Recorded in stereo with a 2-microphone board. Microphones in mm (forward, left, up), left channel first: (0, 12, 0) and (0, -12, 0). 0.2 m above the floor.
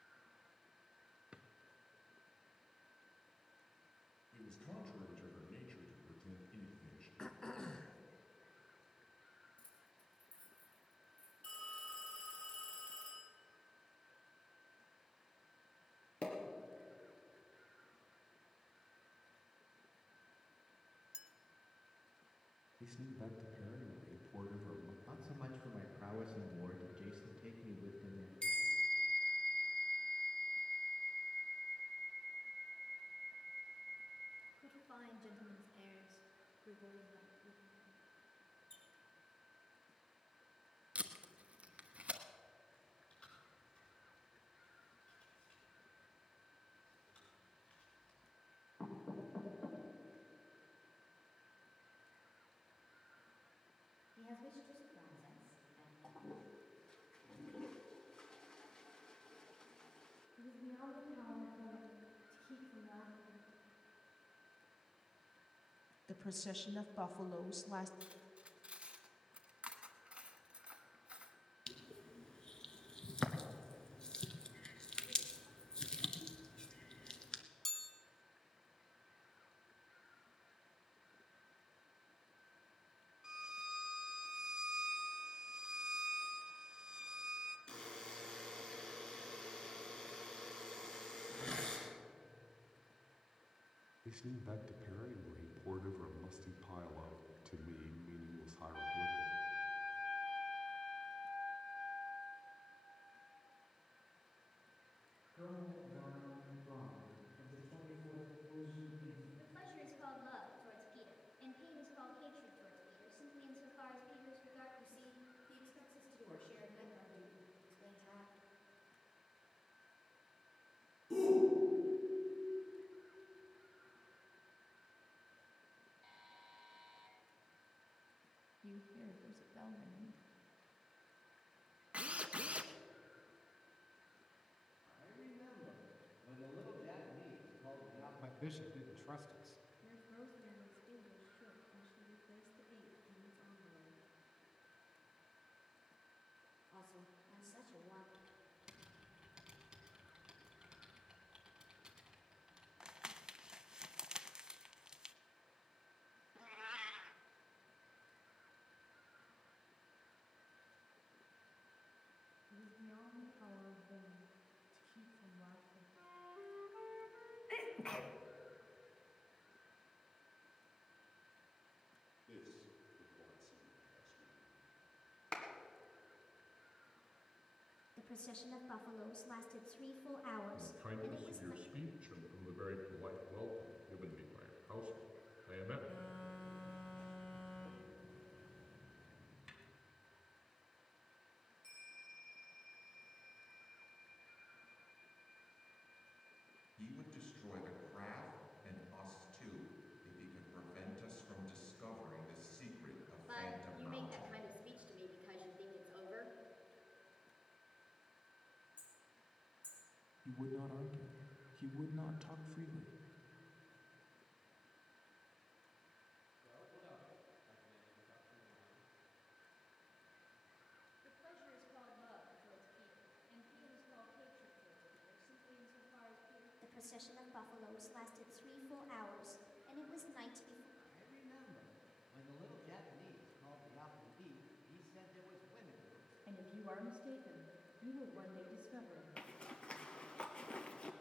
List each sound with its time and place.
1.3 s a drawer: 45° right (ahead or behind), 0.8 m
4.3 s a man speaking: 45° left (ahead or behind), 3.5 m
7.2 s throat clearing: 35° left (ahead or behind), 0.9 m
9.6 s keys jangling: 65° left (ahead or behind), 3.5 m
11.4 s a phone ringing: 75° left (ahead or behind), 4.5 m
16.2 s a pop: 70° left (ahead or behind), 3 m
21.1 s a clink: 35° right (ahead or behind), 0.7 m
22.8 s a man speaking: 15° right (ahead or behind), 1.6 m
25.1 s a man speaking: 30° right (ahead or behind), 1.8 m
28.4 s a bell: 55° left (ahead or behind), 3 m
34.6 s a woman speaking: centre (ahead or behind), 3 m
38.7 s a squeak: 60° left (ahead or behind), 3 m
41.0 s tape being pulled: 75° right (ahead or behind), 1.1 m
42.8 s chewing: 60° left (ahead or behind), 6.5 m
48.8 s knocking: 55° left (ahead or behind), 2.5 m
54.2 s a woman speaking: 70° left (ahead or behind), 5.5 m
56.0 s a toilet flushing: 35° left (ahead or behind), 0.8 m
60.4 s a woman speaking: 80° left, 6.5 m
66.1 s a woman speaking: 10° left (ahead or behind), 1.0 m
68.0 s cutlery clinking: 55° right (ahead or behind), 1.1 m
71.7 s crushing: 35° left (ahead or behind), 1.0 m
77.7 s a chime: 25° left (ahead or behind), 1.9 m
83.2 s a violin: 20° right (ahead or behind), 1.0 m
87.7 s a buzzer: 40° left (ahead or behind), 4.5 m
94.0 s a man speaking: 35° right (ahead or behind), 1.3 m
98.7 s a trumpet: 20° left (ahead or behind), 3 m
105.3 s a man speaking: 55° left (ahead or behind), 7 m
109.4 s a woman speaking: 50° left (ahead or behind), 3 m
114.8 s a woman speaking: 70° left (ahead or behind), 5 m
121.1 s a shout: 5° left (ahead or behind), 2.5 m
126.0 s a buzzer: centre (ahead or behind), 2.0 m
128.6 s a woman speaking: 5° left (ahead or behind), 1.0 m
131.9 s a drill: 65° right (ahead or behind), 0.9 m
134.8 s a man speaking: 60° left (ahead or behind), 4 m
138.2 s a man speaking: centre (ahead or behind), 1.2 m
139.8 s a woman speaking: 50° left (ahead or behind), 2.5 m
146.7 s a woman speaking: 20° left (ahead or behind), 4 m
148.1 s typing on a keyboard: 25° right (ahead or behind), 1.9 m
152.8 s crumpling: 30° right (ahead or behind), 0.5 m
156.3 s a cat meowing: 40° right (ahead or behind), 0.5 m
162.5 s a woman speaking: 5° right (ahead or behind), 2.5 m
166.0 s a flute: 50° right (ahead or behind), 1.5 m
167.5 s a sneeze: 40° left (ahead or behind), 1.6 m
172.3 s a man speaking: 15° left (ahead or behind), 4.5 m
175.3 s a clap: 45° left (ahead or behind), 2.0 m
178.0 s a woman speaking: 55° left (ahead or behind), 1.8 m
180.5 s a man speaking: 55° right (ahead or behind), 1.7 m
185.9 s a phone buzzing: 75° left (ahead or behind), 6 m
189.5 s a snare drum: 5° right (ahead or behind), 2.0 m
191.6 s a bell: 35° left (ahead or behind), 3 m
196.8 s a man speaking: 45° left (ahead or behind), 4 m
203.3 s a woman speaking: 60° right (ahead or behind), 2.5 m
208.8 s hammering: 65° left (ahead or behind), 3 m
210.2 s a man speaking: 30° right (ahead or behind), 1.3 m
216.4 s a man speaking: 40° left (ahead or behind), 4.5 m
221.0 s a woman speaking: 35° left (ahead or behind), 3.5 m
226.6 s a woman speaking: 10° left (ahead or behind), 1.9 m
230.8 s a man speaking: 35° left (ahead or behind), 2 m
236.3 s a woman speaking: 45° right (ahead or behind), 1.6 m
239.2 s a zipper: 55° left (ahead or behind), 1.3 m